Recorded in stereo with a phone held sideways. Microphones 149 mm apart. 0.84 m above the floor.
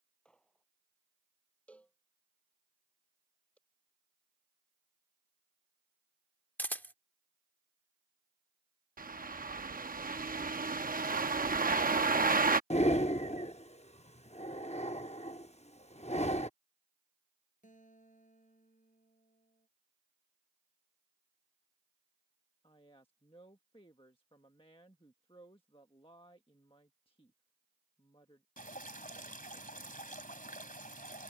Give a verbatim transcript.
I ask no favors from a man who throws that lie in my teeth, muttered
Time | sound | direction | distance
0.2 | a gunshot | 5° left (ahead or behind) | ?
1.7 | a cowbell | 10° left (ahead or behind) | ?
6.6 | a camera shutter | 10° left (ahead or behind) | ?
9.0 | a bird | 75° right (ahead or behind) | ?
12.7 | breathing | 50° left (ahead or behind) | ?
17.6 | a guitar | 60° left (ahead or behind) | ?
22.6 | a woman speaking | 35° left (ahead or behind) | ?
28.6 | dripping | 70° left (ahead or behind) | ?